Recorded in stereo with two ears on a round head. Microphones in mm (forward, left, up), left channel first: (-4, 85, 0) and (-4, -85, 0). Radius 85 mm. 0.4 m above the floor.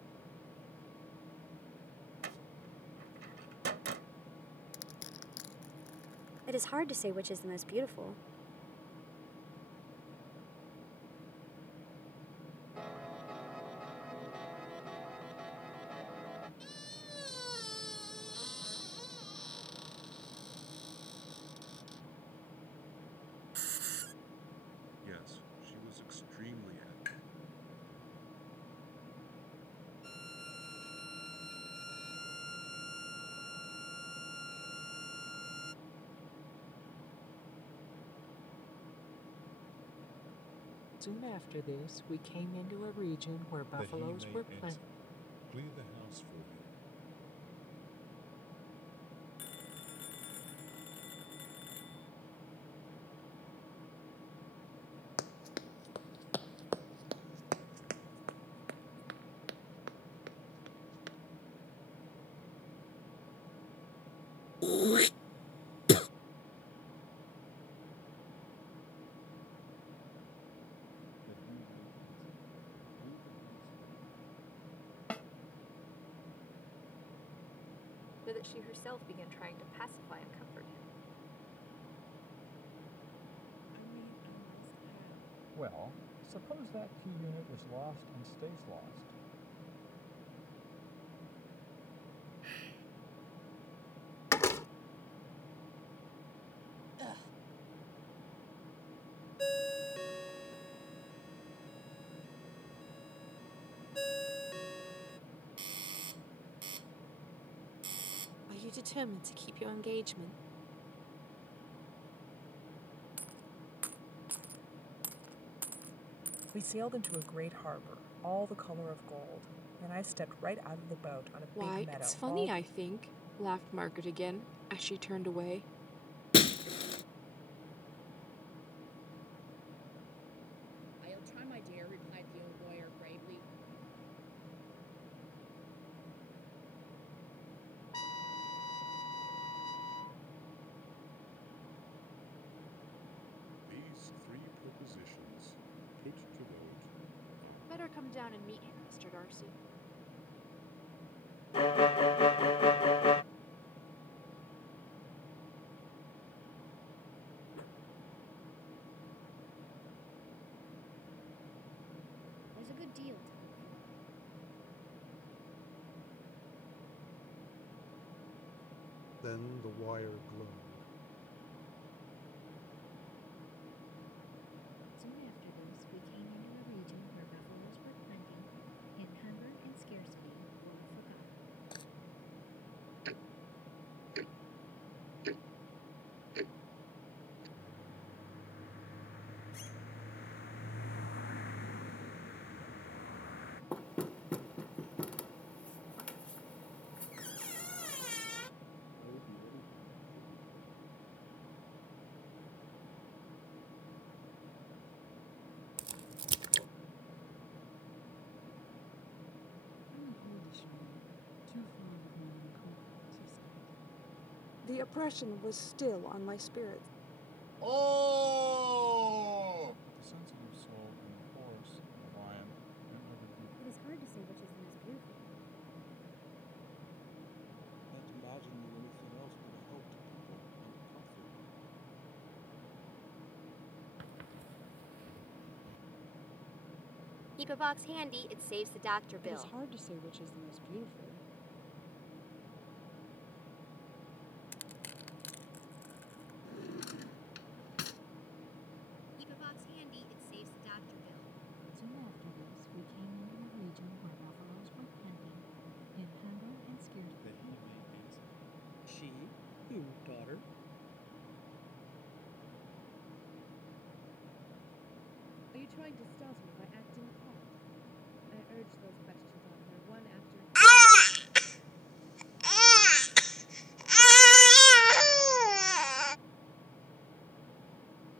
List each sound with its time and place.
2.2 s a door slam: 60° right (ahead or behind)
4.7 s crushing: 70° left (ahead or behind)
6.5 s a woman speaking: 15° right (ahead or behind)
12.8 s a piano: 5° right (ahead or behind)
16.6 s a squeak: 5° left (ahead or behind)
23.6 s a hiss: 65° right (ahead or behind)
25.0 s a man speaking: 65° right (ahead or behind)
27.1 s tapping: 60° left (ahead or behind)
30.0 s a violin: 5° left (ahead or behind)
41.0 s a woman speaking: 25° left (ahead or behind)
43.8 s a man speaking: 45° right (ahead or behind)
49.4 s a phone ringing: 65° left (ahead or behind)
55.2 s running footsteps: 65° left (ahead or behind); by 61.2 s 70° right (ahead or behind)
64.6 s throat clearing: 35° left (ahead or behind)
71.3 s a man speaking: 75° left (ahead or behind)
75.1 s a snare drum: 10° left (ahead or behind)
78.3 s a woman speaking: 10° left (ahead or behind)
83.7 s a woman speaking: 70° left (ahead or behind)
85.5 s a man speaking: 20° right (ahead or behind)
92.4 s whispering: 50° right (ahead or behind)
94.3 s a door slam: 15° left (ahead or behind)
97.0 s a gasp: 25° right (ahead or behind)
99.4 s a ringtone: centre (ahead or behind)
105.6 s a doorbell: 30° right (ahead or behind)
108.5 s a woman speaking: 30° right (ahead or behind)
113.2 s a dropped coin: 10° right (ahead or behind)
116.5 s a woman speaking: 10° right (ahead or behind)
121.5 s a woman speaking: centre (ahead or behind)
126.3 s breaking glass: 30° left (ahead or behind)
131.0 s a woman speaking: 45° right (ahead or behind)
137.9 s a trumpet: 25° left (ahead or behind)
143.7 s a man speaking: 80° right
147.7 s a woman speaking: 10° left (ahead or behind)
151.5 s a violin: 30° left (ahead or behind)
157.6 s a whoosh: 90° left
162.5 s a woman speaking: 45° right (ahead or behind)
169.2 s a man speaking: 35° left (ahead or behind)
175.0 s a woman speaking: 85° left
181.7 s frying: 30° left (ahead or behind)
183.1 s ticking: 70° right (ahead or behind)
187.6 s a bird: 55° left (ahead or behind)
193.7 s knocking: 5° left (ahead or behind)
199.0 s a man speaking: 65° left (ahead or behind)
205.8 s a crack: 30° right (ahead or behind)
209.9 s a woman speaking: 70° left (ahead or behind)
214.6 s a woman speaking: 25° left (ahead or behind)
217.6 s a shout: 30° right (ahead or behind)
219.9 s a man speaking: 40° right (ahead or behind)
223.6 s a woman speaking: 10° left (ahead or behind)
227.9 s a man speaking: 25° left (ahead or behind)
234.0 s footsteps: 80° right; by 235.8 s 35° right (ahead or behind)
237.4 s a woman speaking: 10° right (ahead or behind)
239.2 s a woman speaking: 5° right (ahead or behind)
244.5 s crushing: 10° left (ahead or behind)
246.4 s a drawer: 65° left (ahead or behind)
249.2 s a woman speaking: 45° left (ahead or behind)
251.8 s a woman speaking: 30° right (ahead or behind)
257.2 s a man speaking: 85° left
258.9 s a woman speaking: 45° left (ahead or behind)
265.5 s a woman speaking: centre (ahead or behind)
270.6 s a baby crying: 5° left (ahead or behind)